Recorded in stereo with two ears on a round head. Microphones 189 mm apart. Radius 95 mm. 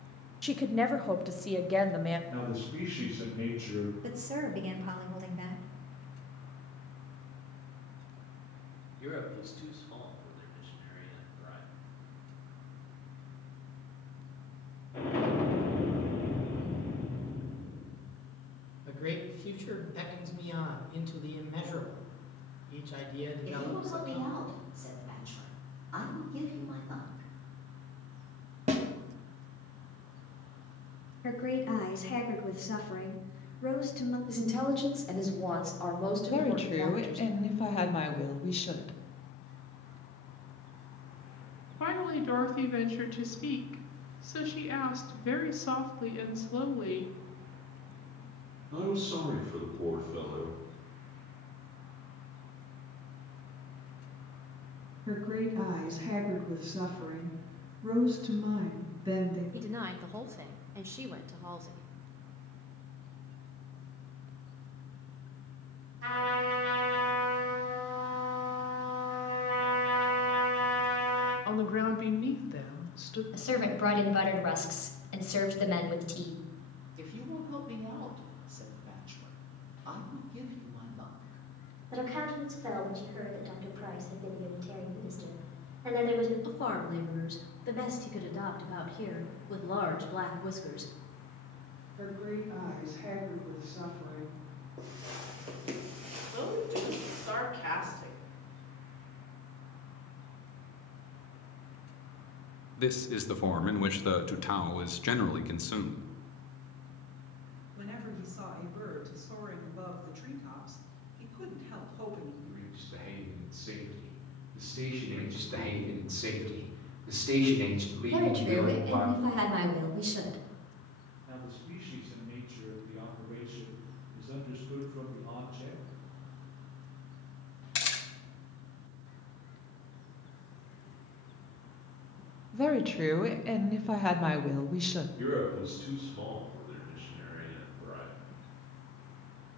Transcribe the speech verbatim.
She could never hope to see again the man. Now, the species in nature. But Sir began Polly, holding back. Europe is too small for their missionary and thrive. A great future beckons me on into the immeasurable. Each idea develops. If you will help me out, said the bachelor, I will give you my thumb. Her great eyes, haggard with suffering, rose to mo- His intelligence and his wants are most Very important true, factors. And if I had my will, we should. Finally, Dorothy ventured to speak, so she asked very softly and slowly, I was sorry for the poor fellow. Her great eyes, haggard with suffering, rose to mine, bending. He denied the whole thing, and she went to Halsey. On the ground beneath them stood... A servant brought in buttered rusks and served the men with tea. If you will help me out, said the bachelor, I will give you my luck. But her countenance fell when she heard that Doctor Price had been the Unitarian minister, and that there was a farm laborers, the best he could adopt about here, with large black whiskers. Her great eyes, haggard with suffering. Slowly just sarcastic. This is the form in which the tutao is generally consumed. Whenever he saw a bird soaring above the treetops, he couldn't help hoping he reached the haven in safety. The station reached the haven in safety. The station agent leading the true, and if I had my will, we should. Now, the species and nature of the operation is understood from the object. Very true, and if I had my will, we should. Europe was too small for their missionary and thrive.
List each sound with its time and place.
0.4 s a woman speaking: centre (ahead or behind), 0.6 m
2.3 s a man speaking: 15° right (ahead or behind), 2.5 m
4.0 s a woman speaking: 35° right (ahead or behind), 0.9 m
9.0 s a man speaking: 25° left (ahead or behind), 1.5 m
14.9 s an explosion: 15° left (ahead or behind), 1.6 m
18.9 s a man speaking: 25° left (ahead or behind), 1.7 m
23.4 s a woman speaking: 15° right (ahead or behind), 3 m
28.7 s a snare drum: 30° right (ahead or behind), 0.8 m
31.2 s a woman speaking: 45° left (ahead or behind), 1.1 m
34.3 s a woman speaking: 5° left (ahead or behind), 2.0 m
36.2 s a woman speaking: 30° left (ahead or behind), 0.8 m
41.8 s a woman speaking: 70° left (ahead or behind), 0.9 m
48.7 s a man speaking: 35° right (ahead or behind), 1.6 m
55.1 s a woman speaking: 20° right (ahead or behind), 2 m
59.5 s a woman speaking: 15° right (ahead or behind), 0.7 m
66.0 s a trumpet: 65° right (ahead or behind), 3 m
71.5 s a woman speaking: 55° left (ahead or behind), 1.2 m
73.3 s a woman speaking: 80° left, 1.5 m
77.0 s a woman speaking: 25° right (ahead or behind), 3 m
81.9 s a woman speaking: 20° right (ahead or behind), 3.5 m
86.4 s a woman speaking: 40° left (ahead or behind), 1.5 m
92.0 s a woman speaking: 40° right (ahead or behind), 4 m
94.8 s footsteps: 20° right (ahead or behind), 2 m; by 97.3 s 40° right (ahead or behind), 2.0 m
96.3 s a woman speaking: 55° right (ahead or behind), 3.5 m
102.8 s a man speaking: 70° left (ahead or behind), 0.7 m
107.8 s a woman speaking: 35° right (ahead or behind), 2.5 m
112.4 s a man speaking: 75° right (ahead or behind), 2 m
115.0 s a man speaking: 50° right (ahead or behind), 4 m
118.1 s a woman speaking: 60° right (ahead or behind), 1.6 m
121.2 s a man speaking: 40° right (ahead or behind), 2 m
127.8 s a camera shutter: 60° left (ahead or behind), 1.4 m
132.5 s a woman speaking: centre (ahead or behind), 0.6 m
135.2 s a man speaking: 35° right (ahead or behind), 2.5 m